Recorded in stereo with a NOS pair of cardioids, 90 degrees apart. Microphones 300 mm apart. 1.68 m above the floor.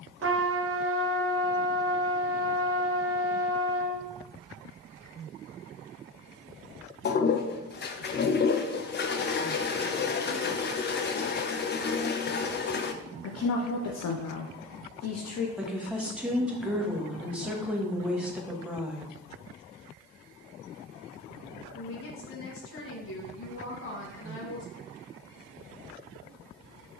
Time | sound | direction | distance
0.2 | a trumpet | 45° right | 1.4 m
7.0 | a toilet flushing | 35° left | 0.8 m
13.2 | a woman speaking | 55° left | 1.0 m
15.6 | a woman speaking | 5° right | 1.8 m
21.7 | a woman speaking | 40° left | 2.5 m